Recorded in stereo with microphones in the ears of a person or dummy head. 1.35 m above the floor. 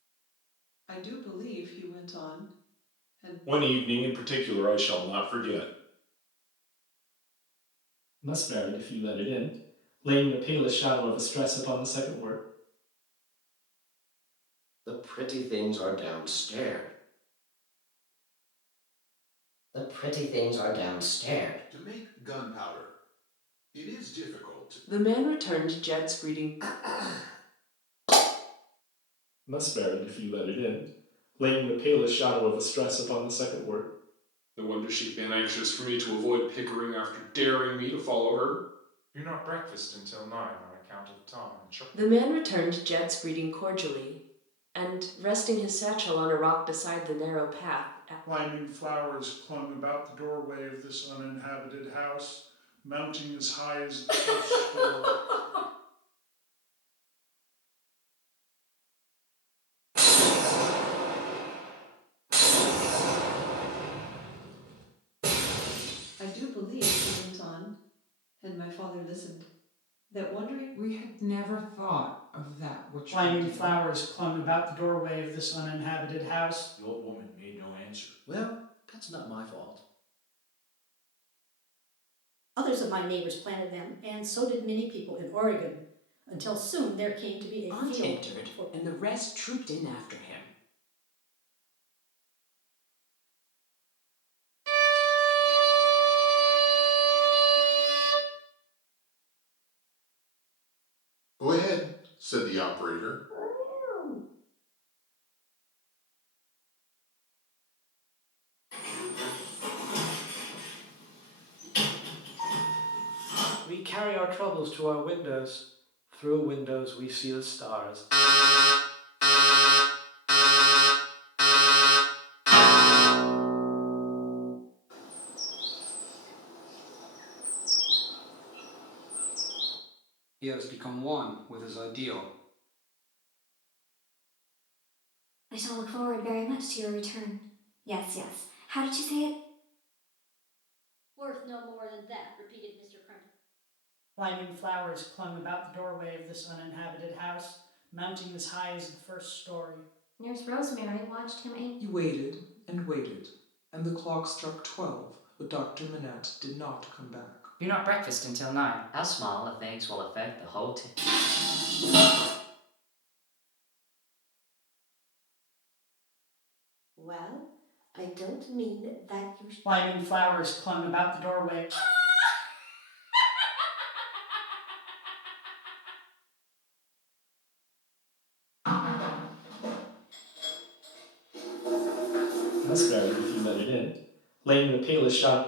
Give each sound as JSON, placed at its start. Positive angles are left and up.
{"t": 0.9, "sound": "a woman speaking", "side_deg": 50, "distance_m": 1.1}
{"t": 3.5, "sound": "a man speaking", "side_deg": 5, "distance_m": 1.1}
{"t": 8.2, "sound": "a man speaking", "side_deg": 65, "distance_m": 1.6}
{"t": 14.9, "sound": "a man speaking", "side_deg": 0, "distance_m": 0.8}
{"t": 19.7, "sound": "a man speaking", "side_deg": 55, "distance_m": 1.6}
{"t": 21.7, "sound": "a man speaking", "side_deg": 60, "distance_m": 0.9}
{"t": 24.9, "sound": "a woman speaking", "side_deg": 30, "distance_m": 0.7}
{"t": 26.6, "sound": "throat clearing", "side_deg": 60, "distance_m": 1.0}
{"t": 28.1, "sound": "a pop", "side_deg": 30, "distance_m": 0.8}
{"t": 29.5, "sound": "a man speaking", "side_deg": 50, "distance_m": 0.9}
{"t": 34.6, "sound": "a man speaking", "side_deg": -10, "distance_m": 0.9}
{"t": 39.1, "sound": "a man speaking", "side_deg": -5, "distance_m": 1.1}
{"t": 41.9, "sound": "a woman speaking", "side_deg": -35, "distance_m": 0.7}
{"t": 48.3, "sound": "a man speaking", "side_deg": -55, "distance_m": 0.7}
{"t": 54.1, "sound": "a giggle", "side_deg": 25, "distance_m": 0.6}
{"t": 60.0, "sound": "an explosion", "side_deg": -55, "distance_m": 0.6}
{"t": 66.2, "sound": "a woman speaking", "side_deg": 30, "distance_m": 1.0}
{"t": 70.7, "sound": "a woman speaking", "side_deg": 55, "distance_m": 1.7}
{"t": 73.1, "sound": "a man speaking", "side_deg": 65, "distance_m": 1.6}
{"t": 76.8, "sound": "a man speaking", "side_deg": 55, "distance_m": 1.2}
{"t": 78.3, "sound": "a man speaking", "side_deg": 30, "distance_m": 0.6}
{"t": 82.6, "sound": "a woman speaking", "side_deg": -70, "distance_m": 0.5}
{"t": 87.7, "sound": "a woman speaking", "side_deg": 40, "distance_m": 0.6}
{"t": 94.7, "sound": "a violin", "side_deg": -80, "distance_m": 0.5}
{"t": 101.4, "sound": "a man speaking", "side_deg": 65, "distance_m": 0.9}
{"t": 103.3, "sound": "a cat meowing", "side_deg": 45, "distance_m": 1.7}
{"t": 108.7, "sound": "a sliding door", "side_deg": 60, "distance_m": 1.8}
{"t": 113.7, "sound": "a man speaking", "side_deg": -15, "distance_m": 0.5}
{"t": 118.1, "sound": "an alarm clock", "side_deg": 45, "distance_m": 1.2}
{"t": 122.5, "sound": "a guitar", "side_deg": 40, "distance_m": 1.9}
{"t": 124.9, "sound": "a bird", "side_deg": 70, "distance_m": 1.0}
{"t": 130.4, "sound": "a man speaking", "side_deg": -10, "distance_m": 0.6}
{"t": 135.5, "sound": "a woman speaking", "side_deg": -10, "distance_m": 0.6}
{"t": 141.2, "sound": "a woman speaking", "side_deg": -20, "distance_m": 1.1}
{"t": 144.2, "sound": "a man speaking", "side_deg": -60, "distance_m": 0.7}
{"t": 150.2, "sound": "a woman speaking", "side_deg": 70, "distance_m": 0.9}
{"t": 151.8, "sound": "a woman speaking", "side_deg": 25, "distance_m": 0.8}
{"t": 157.6, "sound": "a man speaking", "side_deg": -75, "distance_m": 0.6}
{"t": 158.9, "sound": "a man speaking", "side_deg": 25, "distance_m": 0.9}
{"t": 161.0, "sound": "dishes clattering", "side_deg": -30, "distance_m": 0.6}
{"t": 167.0, "sound": "a woman speaking", "side_deg": -35, "distance_m": 0.6}
{"t": 169.7, "sound": "a man speaking", "side_deg": 20, "distance_m": 0.8}
{"t": 171.7, "sound": "laughter", "side_deg": 60, "distance_m": 1.1}
{"t": 178.7, "sound": "a running tap", "side_deg": 65, "distance_m": 1.1}
{"t": 182.6, "sound": "a man speaking", "side_deg": 85, "distance_m": 0.9}